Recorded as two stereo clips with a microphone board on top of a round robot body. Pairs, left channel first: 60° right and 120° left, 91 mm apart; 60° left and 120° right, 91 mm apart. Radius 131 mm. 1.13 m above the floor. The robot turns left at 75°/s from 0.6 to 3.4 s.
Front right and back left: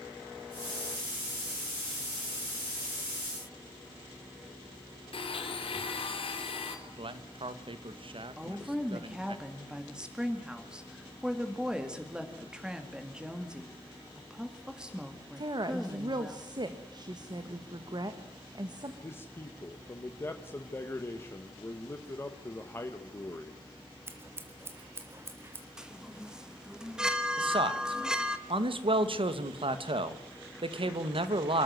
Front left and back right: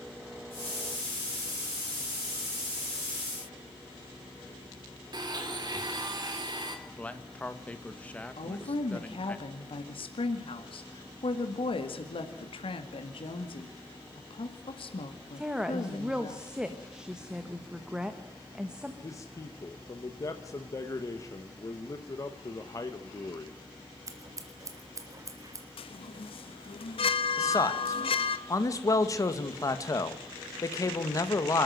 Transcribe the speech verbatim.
Black tar-papered shackles. Over in the cabin by the spring house, where the boys had left the tramp and Jonesy, a puff of smoke went Tara is real sick, she said with regret, and some... His people, from the depths of degradation, were lifted up to the height of glory. Besides, on this well-chosen plateau, the cable never lies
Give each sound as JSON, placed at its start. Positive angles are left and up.
{"t": 5.1, "sound": "a blender", "azimuth_deg": -75, "distance_m": 3.5}
{"t": 6.9, "sound": "a man speaking", "azimuth_deg": 135, "distance_m": 1.8}
{"t": 8.4, "sound": "a woman speaking", "azimuth_deg": 40, "distance_m": 2.0}
{"t": 15.4, "sound": "a woman speaking", "azimuth_deg": 160, "distance_m": 1.7}
{"t": 19.0, "sound": "a man speaking", "azimuth_deg": 5, "distance_m": 1.3}
{"t": 24.1, "sound": "scissors", "azimuth_deg": -175, "distance_m": 2.0}
{"t": 25.8, "sound": "a chime", "azimuth_deg": 35, "distance_m": 1.1}
{"t": 27.4, "sound": "a man speaking", "azimuth_deg": 115, "distance_m": 2.0}